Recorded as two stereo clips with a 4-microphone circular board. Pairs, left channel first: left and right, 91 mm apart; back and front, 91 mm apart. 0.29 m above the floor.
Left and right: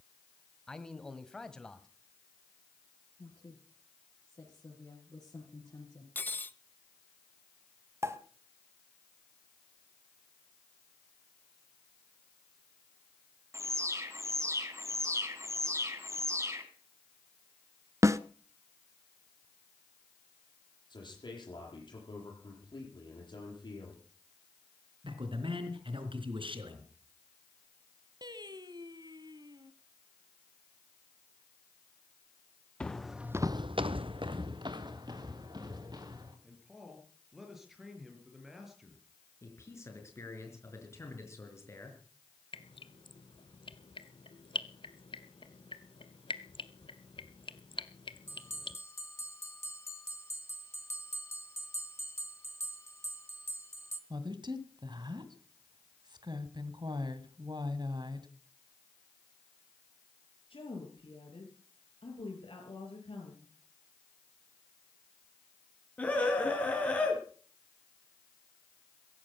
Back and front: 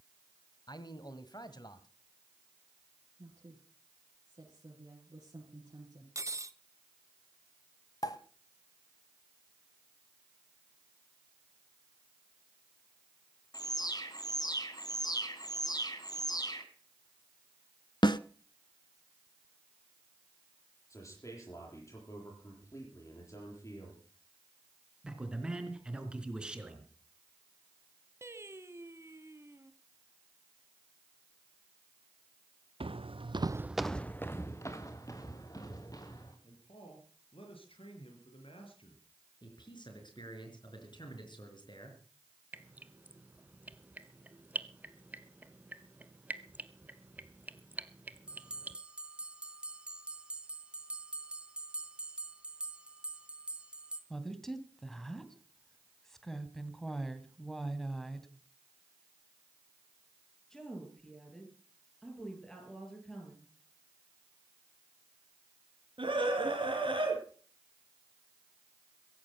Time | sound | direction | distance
0.7 | a man speaking | 170° left | 1.6 m
3.2 | a woman speaking | 45° left | 6.5 m
6.2 | cutlery clinking | 30° left | 0.7 m
8.0 | a pop | 140° right | 1.5 m
13.5 | an alarm | 140° right | 2.5 m
18.0 | a snare drum | 145° right | 0.7 m
20.9 | a man speaking | 125° left | 10 m
25.0 | a man speaking | 80° right | 3.5 m
28.2 | singing | 55° right | 1.3 m
32.8 | footsteps | 10° left | 1.3 m
36.4 | a man speaking | 175° right | 5.5 m
39.4 | a man speaking | 150° left | 5 m
42.5 | dripping | 70° left | 0.9 m
48.3 | a bell | 65° left | 1.6 m
54.1 | a woman speaking | 95° right | 2 m
60.5 | a woman speaking | 95° left | 7 m
66.0 | a scream | 15° left | 3.5 m